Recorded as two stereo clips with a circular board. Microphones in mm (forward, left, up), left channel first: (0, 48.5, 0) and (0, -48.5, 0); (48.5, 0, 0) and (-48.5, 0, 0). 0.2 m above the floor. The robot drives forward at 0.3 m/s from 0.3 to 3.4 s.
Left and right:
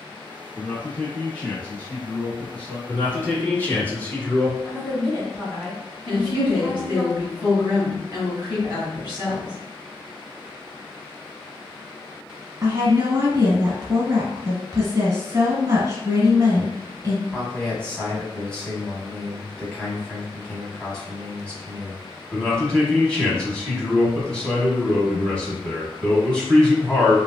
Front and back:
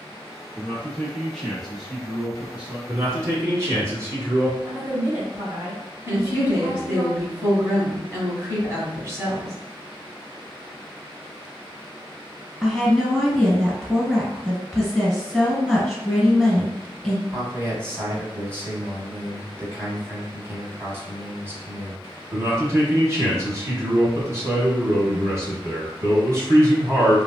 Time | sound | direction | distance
0.6 | a man speaking | 50° left | 1.2 m
2.9 | a man speaking | 140° left | 1.6 m
4.7 | a woman speaking | 165° left | 1.3 m
6.0 | a woman speaking | 135° right | 1.5 m
12.6 | a woman speaking | 90° right | 1.2 m
17.3 | a man speaking | 160° left | 1.1 m
22.3 | a man speaking | 160° left | 1.2 m